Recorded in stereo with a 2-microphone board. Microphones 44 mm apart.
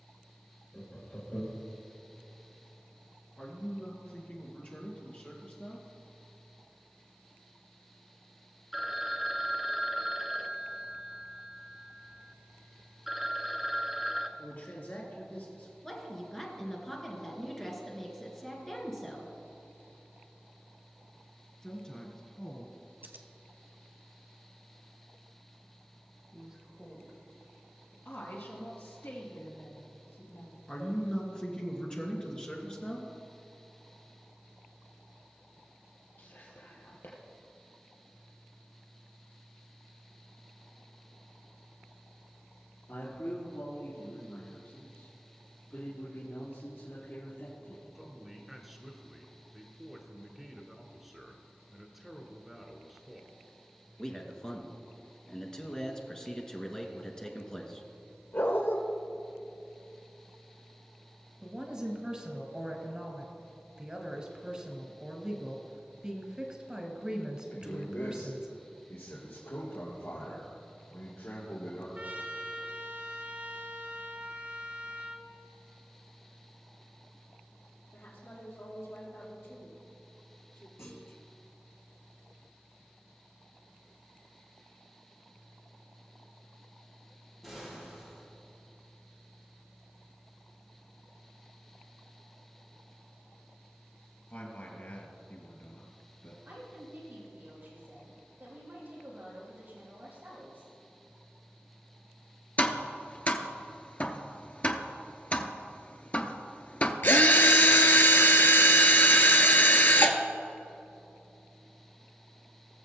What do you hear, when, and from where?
0.7 s laughter: 35° left (ahead or behind), 3 m
3.4 s a man speaking: 30° left (ahead or behind), 2.5 m
8.7 s a phone ringing: 5° right (ahead or behind), 0.6 m
14.4 s a man speaking: 35° left (ahead or behind), 1.7 m
15.8 s a woman speaking: 10° left (ahead or behind), 1.9 m
21.6 s a woman speaking: 15° left (ahead or behind), 1.7 m
23.0 s scissors: 50° right (ahead or behind), 0.9 m
26.3 s a woman speaking: 5° right (ahead or behind), 4 m
28.1 s a woman speaking: 55° left (ahead or behind), 2.5 m
30.7 s a man speaking: 20° left (ahead or behind), 1.8 m
36.2 s whispering: 50° left (ahead or behind), 3 m
42.9 s a man speaking: 60° left (ahead or behind), 3 m
48.0 s a man speaking: 5° right (ahead or behind), 1.2 m
54.0 s a man speaking: 15° left (ahead or behind), 1.2 m
58.3 s a dog barking: 60° left (ahead or behind), 1.7 m
61.4 s a woman speaking: 15° right (ahead or behind), 1.2 m
67.5 s a man speaking: 70° left (ahead or behind), 3 m
72.0 s a trumpet: 35° right (ahead or behind), 1.0 m
77.9 s a woman speaking: 70° left (ahead or behind), 3 m
80.8 s a clunk: 80° left, 2 m
87.4 s an explosion: 5° left (ahead or behind), 3.5 m
94.3 s a man speaking: 40° left (ahead or behind), 2.5 m
96.5 s a woman speaking: 40° right (ahead or behind), 3.5 m
102.6 s tapping: 30° left (ahead or behind), 0.7 m
107.0 s a drill: 50° left (ahead or behind), 0.9 m